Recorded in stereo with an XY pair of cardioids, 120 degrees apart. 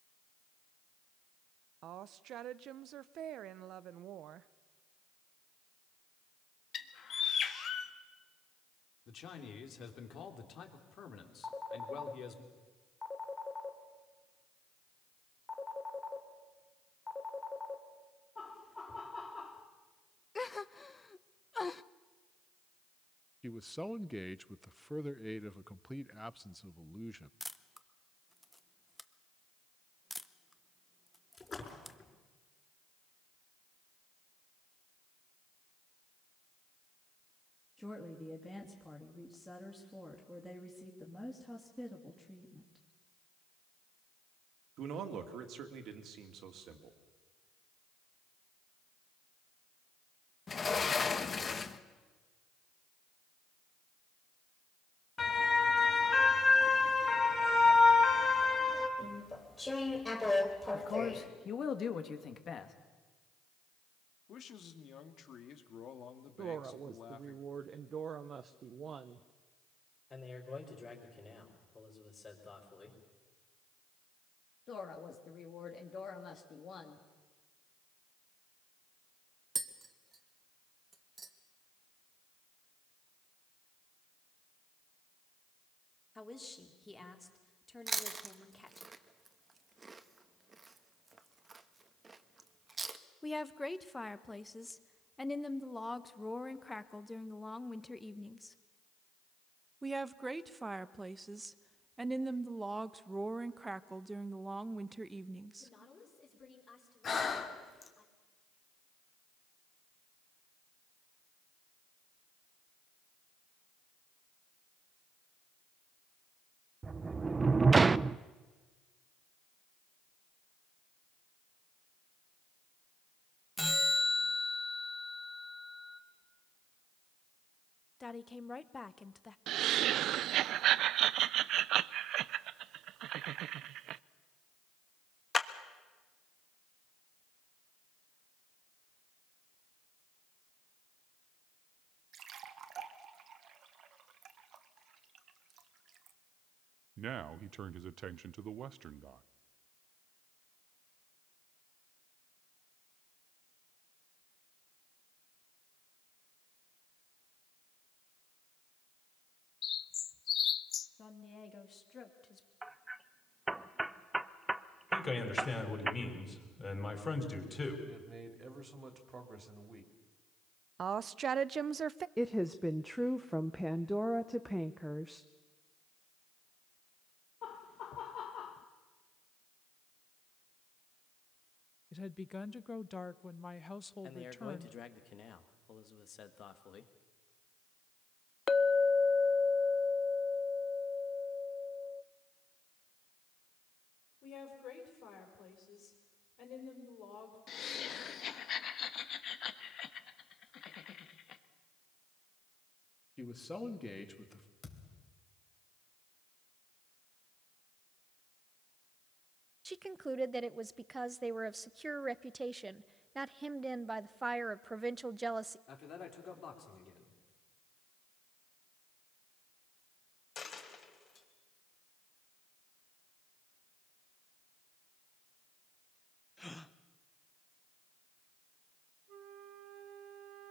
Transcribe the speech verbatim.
All stratagems are fair in love and war. The Chinese has been called the type of permanence, and well, he has... He was so engaged with the further aid of a complete absence of illusion. Shortly, the advance party reached Sutter's Fort, where they received the most hospitable treatment. To an onlooker, it certainly didn't seem so simple. Chewing apple part Of course, three. You will do what you think best. Bushes and young trees grow along the banks Dora of the was laughing. the reward, and Dora must be won. And they are going to drag the canal, Elizabeth said thoughtfully. Dora was the reward, and Dora must be won. How is she? He asked, turning to him and Cat. We have great fireplaces, and in them the logs roar and crackle during the long winter evenings. We have great fireplaces, and in them the logs roar and crackle during the long winter evenings. The Nautilus is bringing us to... Daddy came right back into the... Now he turned his attention to the western dot. Don Diego stroked his... I think I understand what he means, and my friends do too. We have made ever so much progress in a week. All stratagems are fa- It has been true from Pandora to Pankhurst. It had begun to grow dark when my household returned. And they are going to drag the canal, Elizabeth said thoughtfully. We have great fireplaces, and in them the logs... He was so engaged with the... She concluded that it was because they were of secure reputation, not hemmed in by the fire of provincial jealousy. After that, I took up boxing again.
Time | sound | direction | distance
1.8 | a woman speaking | 65° right | 0.7 m
6.7 | a bird | 50° left | 1.6 m
9.1 | a man speaking | 55° left | 3 m
11.4 | a phone ringing | 20° left | 2.5 m
18.4 | laughter | 20° left | 4 m
20.4 | a gasp | 20° left | 0.6 m
23.4 | a man speaking | straight ahead | 0.5 m
27.4 | a camera shutter | straight ahead | 0.8 m
31.4 | a splash | 20° left | 5.5 m
37.8 | a woman speaking | 5° left | 3 m
44.8 | a man speaking | 65° right | 2.5 m
50.5 | a sliding door | 30° left | 1.4 m
55.2 | a siren | 25° left | 4 m
59.0 | chewing | 15° left | 3 m
60.7 | a man speaking | 45° left | 2.5 m
64.3 | a man speaking | 55° left | 2 m
66.4 | a woman speaking | 45° right | 0.9 m
70.1 | a man speaking | 25° left | 5 m
74.7 | a woman speaking | 50° left | 2.5 m
79.5 | tapping | 25° right | 1.6 m
86.2 | a woman speaking | 15° left | 3 m
87.9 | chewing | 25° right | 1.3 m
93.2 | a woman speaking | 10° left | 1.2 m
99.8 | a woman speaking | 15° right | 0.9 m
105.6 | a woman speaking | 35° left | 4.5 m
107.0 | breathing | 40° left | 2.5 m
116.8 | a sliding door | 25° right | 0.5 m
123.6 | a bell | straight ahead | 1.3 m
128.0 | a woman speaking | 20° left | 1.0 m
129.5 | laughter | 70° right | 0.5 m
135.3 | a clap | 25° left | 1.4 m
142.1 | a splash | 55° right | 1.3 m
147.0 | a man speaking | 50° right | 0.6 m
159.6 | a bird | 50° left | 0.5 m
161.0 | a woman speaking | 40° left | 3 m
162.6 | hammering | 10° right | 0.8 m
164.9 | a man speaking | 20° left | 5 m
167.8 | a man speaking | 30° right | 2.5 m
170.8 | a woman speaking | 40° right | 0.6 m
172.2 | a woman speaking | straight ahead | 0.7 m
177.4 | laughter | 55° left | 1.3 m
181.9 | a woman speaking | 20° left | 0.7 m
184.0 | a man speaking | 50° left | 1.7 m
188.5 | a clink | 30° left | 0.5 m
194.2 | a woman speaking | 70° left | 5 m
197.5 | laughter | 50° left | 1.9 m
203.2 | a man speaking | 15° left | 2.5 m
204.6 | a thud | 35° left | 3 m
209.7 | a woman speaking | 15° right | 0.6 m
215.7 | a man speaking | 55° left | 5 m
220.3 | a dropped coin | 40° left | 4 m
226.4 | a gasp | 10° left | 0.9 m
229.1 | a flute | 65° right | 1.9 m